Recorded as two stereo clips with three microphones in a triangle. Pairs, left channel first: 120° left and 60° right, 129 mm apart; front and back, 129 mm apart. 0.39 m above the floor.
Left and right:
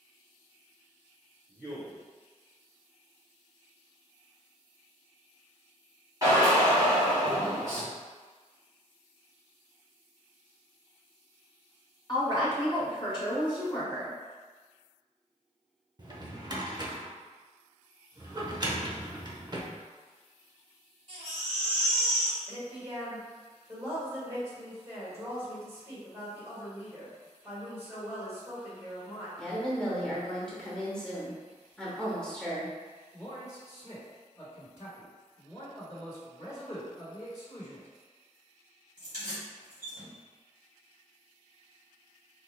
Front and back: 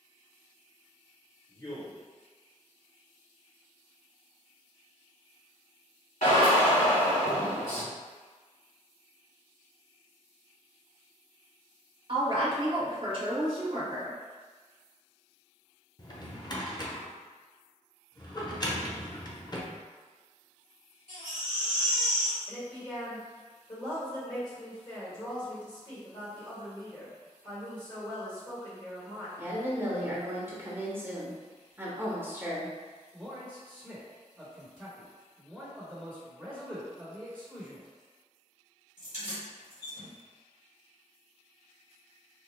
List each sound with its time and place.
1.5 s a man speaking: 5° right, 0.9 m
6.2 s a drill: straight ahead, 1.5 m
12.1 s a woman speaking: 160° left, 1.1 m
16.0 s a drawer: 30° right, 0.5 m
21.1 s a baby crying: 25° right, 1.3 m
22.5 s a woman speaking: 15° right, 1.3 m
29.4 s a woman speaking: 170° right, 0.8 m
33.1 s a man speaking: 80° left, 1.7 m
39.0 s keys jangling: straight ahead, 1.9 m